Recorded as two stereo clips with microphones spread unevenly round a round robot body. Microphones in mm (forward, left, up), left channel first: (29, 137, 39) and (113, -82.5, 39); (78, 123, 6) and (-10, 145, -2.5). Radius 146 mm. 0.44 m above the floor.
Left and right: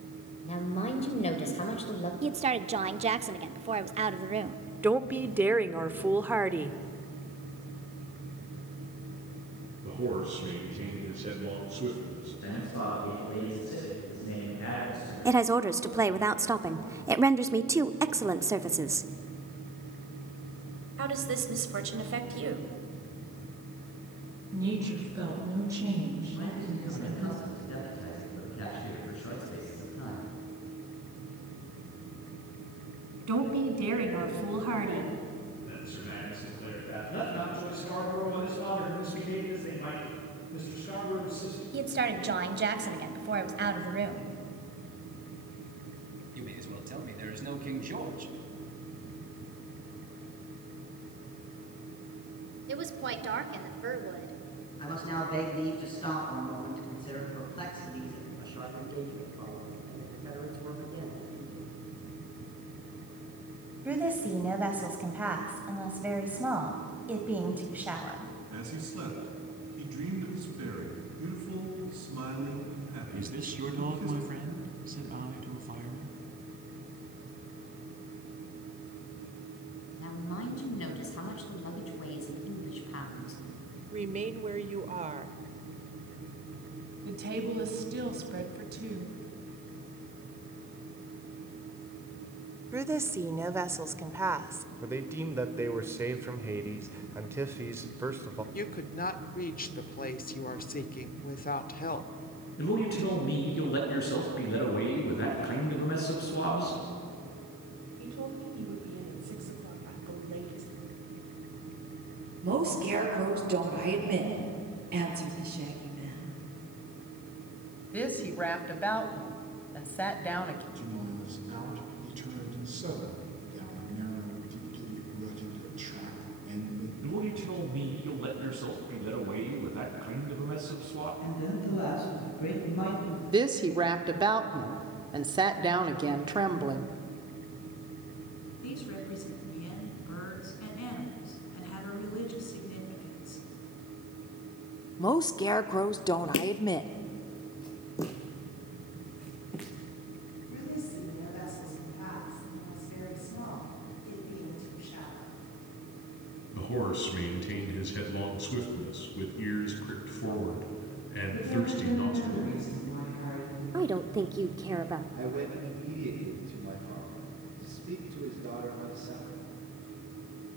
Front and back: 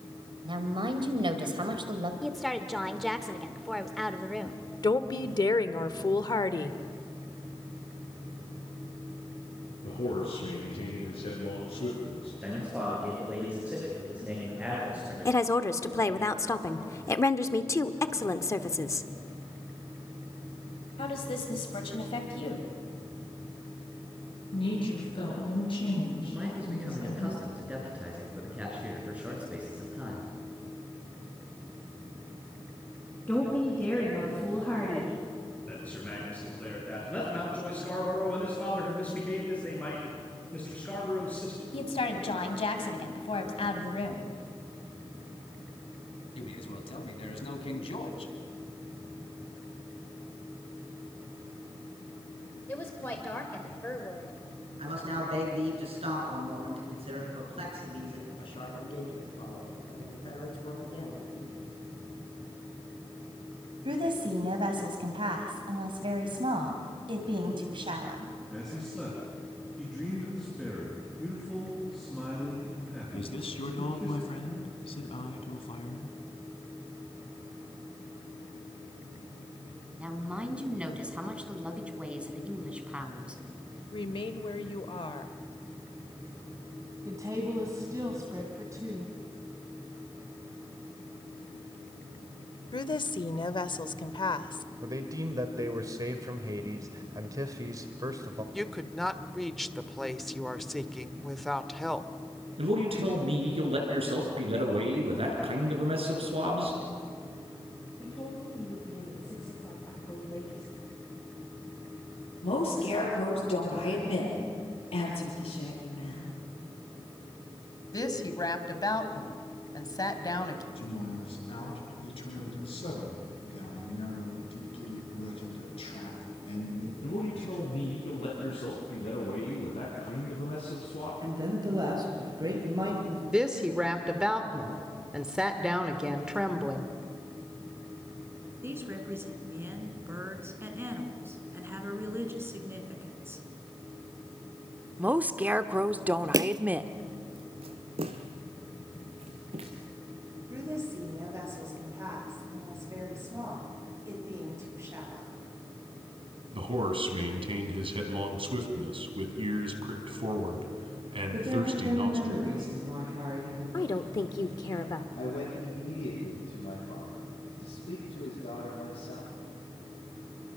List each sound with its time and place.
0.5 s a woman speaking: 175° left, 2.5 m
2.2 s a woman speaking: 110° right, 0.9 m
4.8 s a woman speaking: 10° left, 1.2 m
9.8 s a man speaking: 10° right, 6 m
12.4 s a man speaking: 95° left, 9 m
15.2 s a woman speaking: 5° right, 1.1 m
21.0 s a woman speaking: 50° right, 3 m
24.5 s a woman speaking: 10° left, 7.5 m
26.3 s a man speaking: 90° left, 6 m
33.3 s a woman speaking: 95° right, 4.5 m
35.7 s a man speaking: 60° left, 7.5 m
41.7 s a woman speaking: 25° right, 3 m
46.4 s a man speaking: 15° right, 3.5 m
52.7 s a woman speaking: 85° right, 2 m
54.8 s a man speaking: 175° right, 6.5 m
58.4 s a man speaking: 5° left, 6 m
63.9 s a woman speaking: 155° right, 2.5 m
68.5 s a man speaking: 105° right, 4.5 m
73.1 s a man speaking: 15° right, 3.5 m
80.0 s a woman speaking: 90° left, 4 m
83.9 s a woman speaking: 15° right, 1.5 m
87.0 s a woman speaking: 125° right, 2.5 m
92.7 s a woman speaking: 10° left, 1.2 m
94.8 s a man speaking: 150° right, 1.3 m
98.5 s a woman speaking: 80° left, 1.4 m
102.6 s a man speaking: 170° left, 5.5 m
108.0 s a woman speaking: 85° right, 3 m
112.4 s a woman speaking: 20° right, 10 m
117.9 s a woman speaking: 30° left, 3 m
120.8 s a man speaking: 10° right, 8.5 m
127.0 s a man speaking: 40° right, 4 m
131.2 s a man speaking: 125° left, 8.5 m
133.3 s a woman speaking: 125° right, 1.2 m
138.6 s a woman speaking: 100° left, 4.5 m
145.0 s a woman speaking: 155° left, 0.7 m
146.3 s footsteps: 120° left, 0.5 m; by 149.7 s 160° right, 2.5 m
150.5 s a woman speaking: 105° left, 10 m
156.5 s a man speaking: 160° left, 3.5 m
161.3 s a woman speaking: 130° left, 8 m
163.7 s a woman speaking: 5° right, 1.0 m
165.1 s a man speaking: 30° right, 8.5 m